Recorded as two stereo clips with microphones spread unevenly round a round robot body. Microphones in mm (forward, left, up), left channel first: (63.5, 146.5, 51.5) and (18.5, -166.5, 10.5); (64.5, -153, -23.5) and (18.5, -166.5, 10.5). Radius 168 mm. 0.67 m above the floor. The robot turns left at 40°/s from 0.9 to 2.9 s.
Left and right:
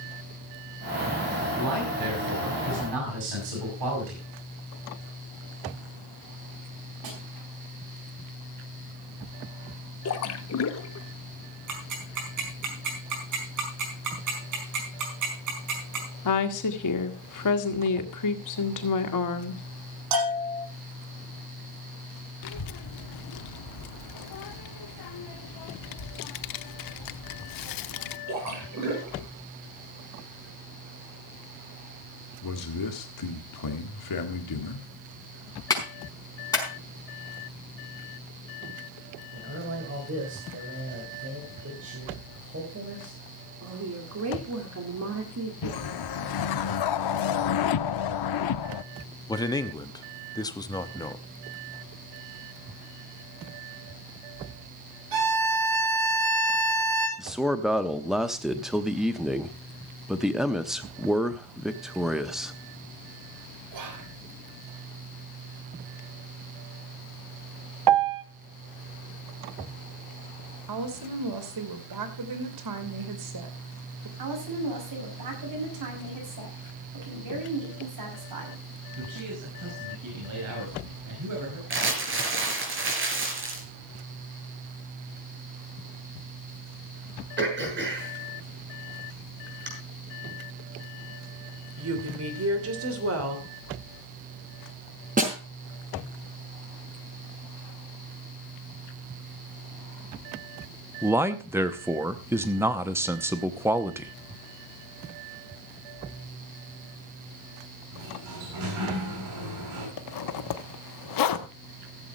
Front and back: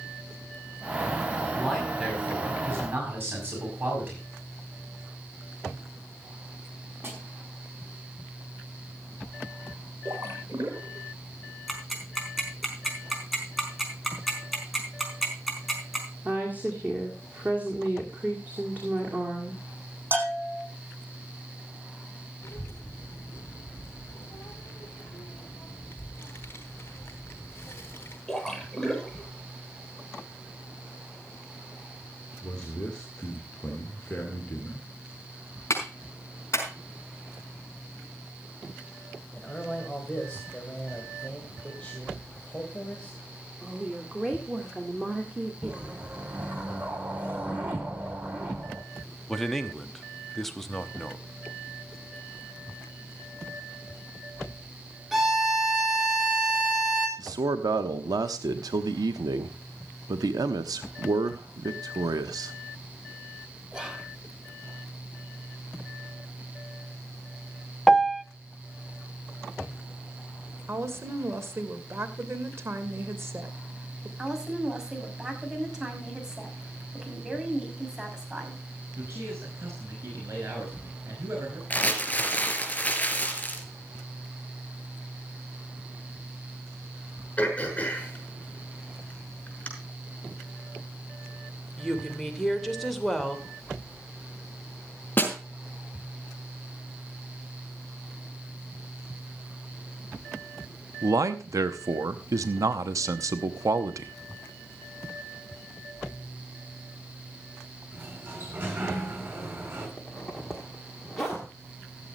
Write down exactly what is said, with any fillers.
Light, therefore, is not a sensible quality. I sit here, presently it creeps into my arm. Was this the Twain family dinner? And underlying all this, there I think puts your hopefulness. Oh, your great work on the monarchy. But in England, this was not known. The sore battle lasted till the evening, but the Emmets were victorious. Allison and Leslie were back within the time they had set. Allison and Leslie were back within the time they had set, looking very neat and satisfied. She is accustomed to keeping late hours, and whoever heard... You can meet here just as well. Light, therefore, is not a sensible quality.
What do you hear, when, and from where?
1.5 s a man speaking: 60° right, 6 m; by 4.2 s 115° right, 6 m
7.0 s a snare drum: 115° right, 5.5 m
10.1 s a splash: 130° left, 0.8 m
11.7 s ticking: 70° right, 4.5 m
16.2 s a woman speaking: 100° left, 1.7 m
20.1 s a bell: 125° right, 7.5 m
22.4 s a child speaking: 65° left, 1.0 m
28.3 s a splash: 65° right, 7.5 m
32.4 s a man speaking: 70° left, 2.0 m
35.7 s a clap: 5° left, 5 m
39.3 s a man speaking: 50° right, 2.5 m
43.6 s a woman speaking: 70° right, 2.0 m
45.6 s a whoosh: 110° left, 0.5 m
49.3 s a man speaking: straight ahead, 1.0 m
55.1 s a violin: 85° right, 5 m
57.2 s a man speaking: straight behind, 0.8 m
63.7 s whispering: 80° right, 3 m
67.9 s a piano: 90° right, 0.6 m
70.7 s a woman speaking: 120° right, 2.5 m
74.2 s a woman speaking: 80° right, 6 m
79.0 s a man speaking: 130° right, 5 m
81.7 s crumpling: 45° right, 4 m
87.4 s throat clearing: 45° right, 6.5 m
91.8 s a woman speaking: 60° right, 3 m
95.2 s a snare drum: 35° right, 5 m
101.0 s a man speaking: 155° right, 0.8 m
107.9 s a sliding door: 115° right, 8.5 m
110.0 s a zipper: 80° left, 1.2 m